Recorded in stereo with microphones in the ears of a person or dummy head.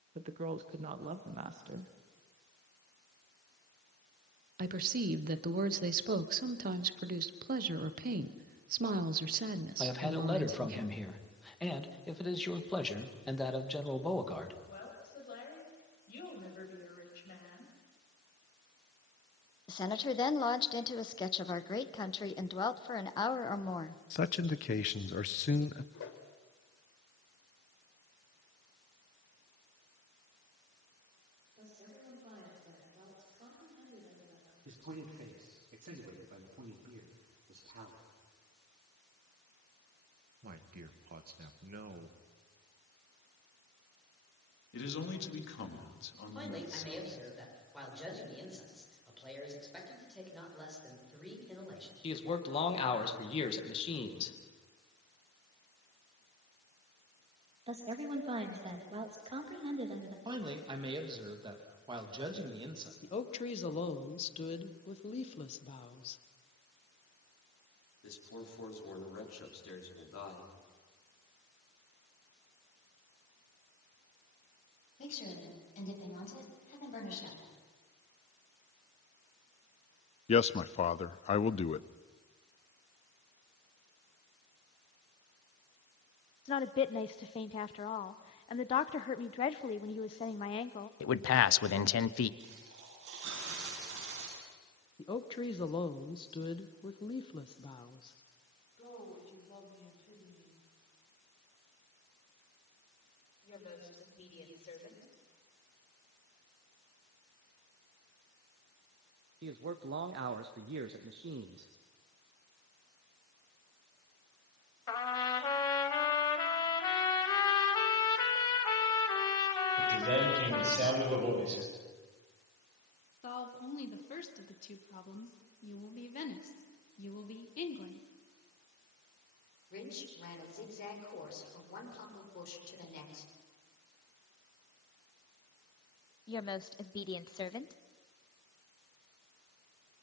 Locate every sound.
0.1 s a woman speaking: 35° right (ahead or behind), 1.0 m
4.6 s a woman speaking: 50° right (ahead or behind), 1.2 m
9.8 s a man speaking: 5° left (ahead or behind), 2 m
14.7 s a woman speaking: 50° left (ahead or behind), 7 m
19.7 s a woman speaking: 20° left (ahead or behind), 1.1 m
24.1 s a man speaking: 30° left (ahead or behind), 0.7 m
25.9 s a whoosh: 60° left (ahead or behind), 2.5 m
31.6 s a woman speaking: 35° right (ahead or behind), 6 m
34.6 s a man speaking: 55° right (ahead or behind), 3 m
40.4 s a man speaking: 50° right (ahead or behind), 1.7 m
44.7 s a man speaking: 65° left (ahead or behind), 3.5 m
46.4 s a man speaking: 5° right (ahead or behind), 7.5 m
52.0 s a man speaking: 30° left (ahead or behind), 2 m
57.7 s a woman speaking: 30° right (ahead or behind), 3 m
60.2 s a man speaking: 25° right (ahead or behind), 2 m
63.0 s a woman speaking: 35° left (ahead or behind), 1.5 m
68.0 s a man speaking: 90° left, 5.5 m
75.0 s a woman speaking: 40° left (ahead or behind), 9 m
80.3 s a man speaking: 35° left (ahead or behind), 0.5 m
86.5 s a woman speaking: 25° left (ahead or behind), 0.7 m
91.0 s a man speaking: 75° left (ahead or behind), 0.9 m
92.4 s a dropped coin: 75° right (ahead or behind), 6.5 m
95.0 s a woman speaking: 20° left (ahead or behind), 1.0 m
98.8 s a woman speaking: 35° left (ahead or behind), 8 m
103.4 s a woman speaking: 40° left (ahead or behind), 7.5 m
109.4 s a man speaking: 55° right (ahead or behind), 0.8 m
114.9 s a trumpet: 20° left (ahead or behind), 1.7 m
119.8 s a man speaking: 40° right (ahead or behind), 8 m
123.2 s a woman speaking: 45° left (ahead or behind), 1.8 m
129.7 s a woman speaking: 50° left (ahead or behind), 6 m
136.3 s a woman speaking: 20° left (ahead or behind), 0.6 m